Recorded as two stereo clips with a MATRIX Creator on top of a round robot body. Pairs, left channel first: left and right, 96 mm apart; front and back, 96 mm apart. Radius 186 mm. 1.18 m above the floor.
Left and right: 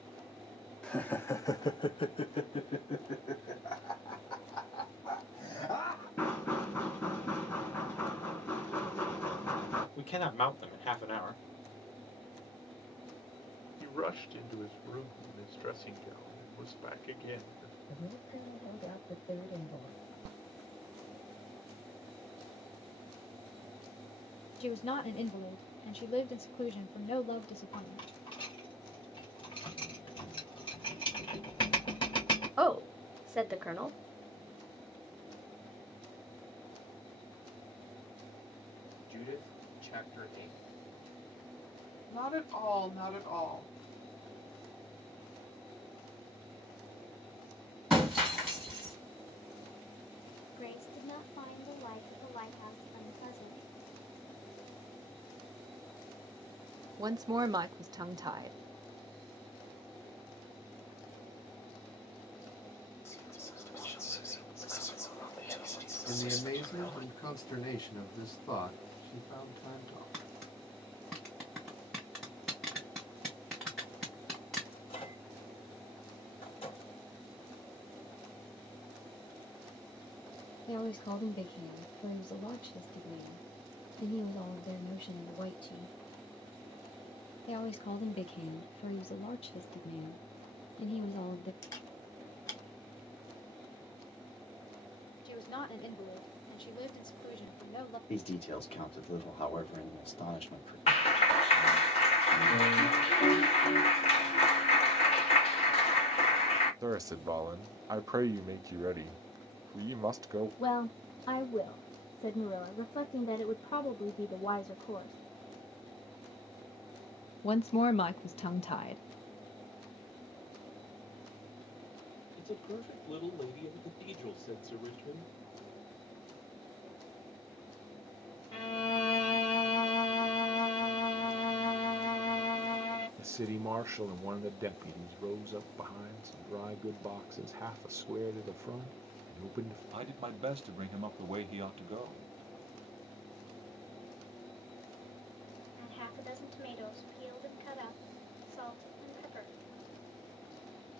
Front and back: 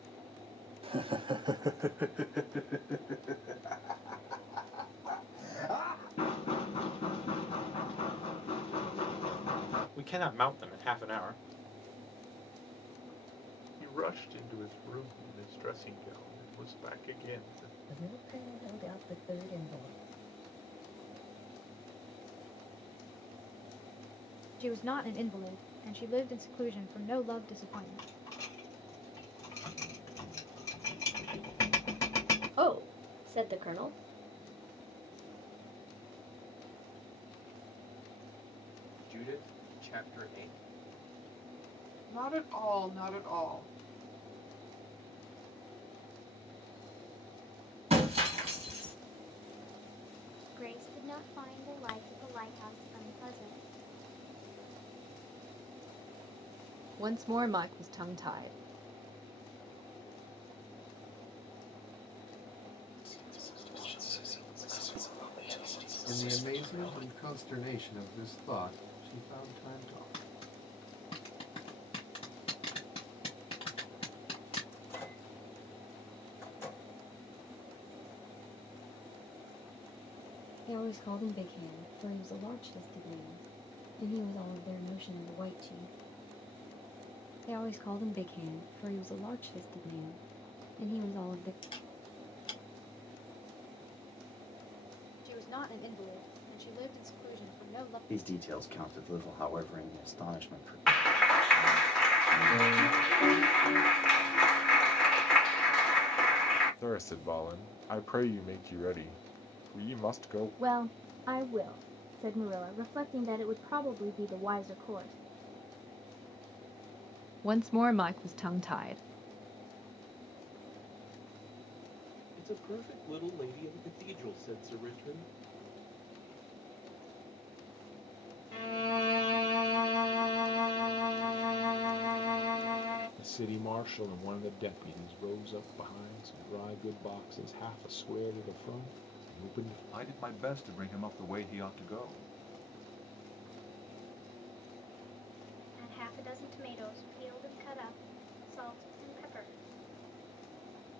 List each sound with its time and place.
0.8 s laughter: 170° left, 0.9 m; by 6.1 s 50° left, 3 m
6.2 s knocking: 25° left, 1.3 m
10.0 s a man speaking: 90° left, 1.5 m
13.8 s a man speaking: 55° left, 1.7 m
17.9 s a woman speaking: 70° left, 3 m
24.6 s a woman speaking: 75° left, 0.9 m
27.7 s a rattle: 55° left, 2.5 m
32.6 s a woman speaking: 170° right, 1.1 m
39.1 s a man speaking: 60° left, 2.5 m
42.1 s a woman speaking: 75° left, 3 m
47.9 s breaking glass: straight behind, 1.6 m
50.6 s a woman speaking: 100° left, 1.3 m
57.0 s a woman speaking: 135° right, 0.8 m
63.0 s whispering: 25° left, 1.0 m
66.1 s a man speaking: 40° left, 1.8 m
70.1 s tapping: 5° left, 0.6 m
74.7 s a microwave: 65° left, 3 m
80.7 s a woman speaking: 50° left, 1.8 m
87.5 s a woman speaking: 70° left, 0.8 m
91.6 s a camera shutter: 35° left, 1.8 m
95.2 s a woman speaking: 50° left, 1.2 m
98.1 s a man speaking: 70° left, 1.9 m
100.9 s a clap: 85° left, 1.6 m
106.8 s a man speaking: 50° right, 0.8 m
110.6 s a woman speaking: 120° left, 0.7 m
117.4 s a woman speaking: 100° left, 0.5 m
122.4 s a man speaking: 65° left, 2.5 m
128.5 s a violin: 50° left, 2.5 m
133.2 s a man speaking: 25° right, 0.5 m
139.9 s a man speaking: 70° right, 0.7 m
145.8 s a woman speaking: 75° left, 2.5 m